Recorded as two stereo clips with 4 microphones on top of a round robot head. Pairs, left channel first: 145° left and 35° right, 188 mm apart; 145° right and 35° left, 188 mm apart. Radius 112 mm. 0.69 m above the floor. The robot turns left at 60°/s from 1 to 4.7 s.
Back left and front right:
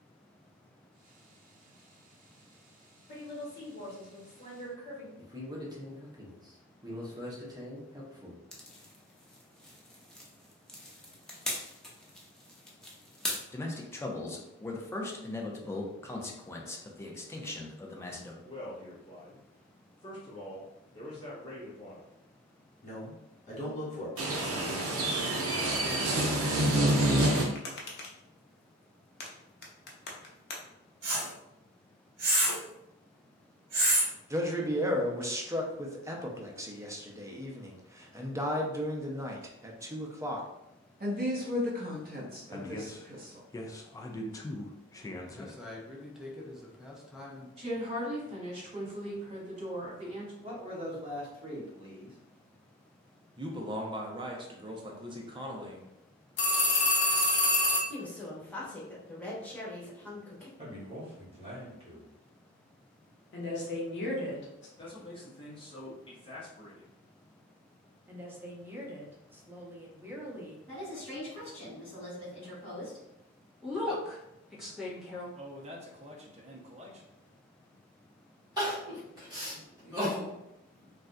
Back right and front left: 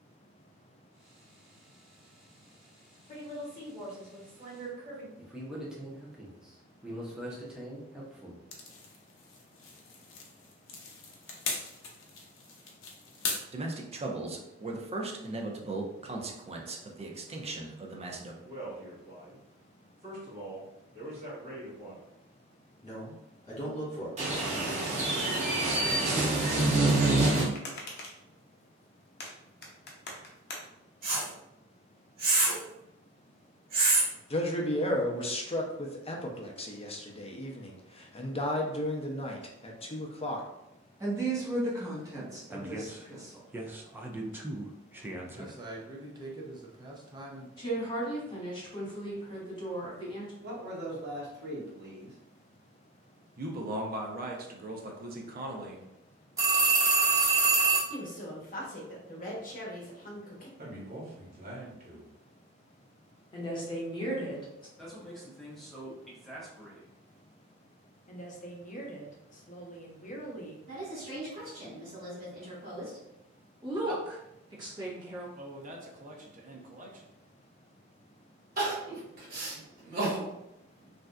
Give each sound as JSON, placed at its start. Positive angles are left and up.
{"t": 3.1, "sound": "a woman speaking", "azimuth_deg": 170, "distance_m": 1.5}
{"t": 5.2, "sound": "a man speaking", "azimuth_deg": -45, "distance_m": 0.9}
{"t": 8.5, "sound": "a pop", "azimuth_deg": -130, "distance_m": 0.6}
{"t": 13.5, "sound": "a man speaking", "azimuth_deg": 75, "distance_m": 0.6}
{"t": 18.4, "sound": "a man speaking", "azimuth_deg": 80, "distance_m": 1.8}
{"t": 22.8, "sound": "a man speaking", "azimuth_deg": 175, "distance_m": 1.6}
{"t": 24.2, "sound": "a bird", "azimuth_deg": -20, "distance_m": 0.6}
{"t": 27.6, "sound": "tapping", "azimuth_deg": 180, "distance_m": 0.7}
{"t": 31.0, "sound": "a whoosh", "azimuth_deg": -5, "distance_m": 1.0}
{"t": 34.3, "sound": "a man speaking", "azimuth_deg": -105, "distance_m": 0.6}
{"t": 41.0, "sound": "a woman speaking", "azimuth_deg": -35, "distance_m": 1.2}
{"t": 42.5, "sound": "a man speaking", "azimuth_deg": 100, "distance_m": 0.5}
{"t": 45.3, "sound": "a man speaking", "azimuth_deg": 45, "distance_m": 0.7}
{"t": 47.6, "sound": "a woman speaking", "azimuth_deg": -90, "distance_m": 1.3}
{"t": 50.4, "sound": "a man speaking", "azimuth_deg": 20, "distance_m": 1.3}
{"t": 53.4, "sound": "a man speaking", "azimuth_deg": 20, "distance_m": 0.7}
{"t": 56.4, "sound": "a phone ringing", "azimuth_deg": 110, "distance_m": 0.8}
{"t": 57.9, "sound": "a woman speaking", "azimuth_deg": -135, "distance_m": 1.0}
{"t": 60.6, "sound": "a man speaking", "azimuth_deg": 15, "distance_m": 1.6}
{"t": 63.3, "sound": "a woman speaking", "azimuth_deg": 155, "distance_m": 1.0}
{"t": 64.8, "sound": "a man speaking", "azimuth_deg": 130, "distance_m": 1.2}
{"t": 68.1, "sound": "a woman speaking", "azimuth_deg": -115, "distance_m": 0.8}
{"t": 70.7, "sound": "a woman speaking", "azimuth_deg": 65, "distance_m": 1.8}
{"t": 73.6, "sound": "a woman speaking", "azimuth_deg": 50, "distance_m": 1.0}
{"t": 75.4, "sound": "a man speaking", "azimuth_deg": 5, "distance_m": 0.7}
{"t": 78.6, "sound": "crying", "azimuth_deg": 25, "distance_m": 1.5}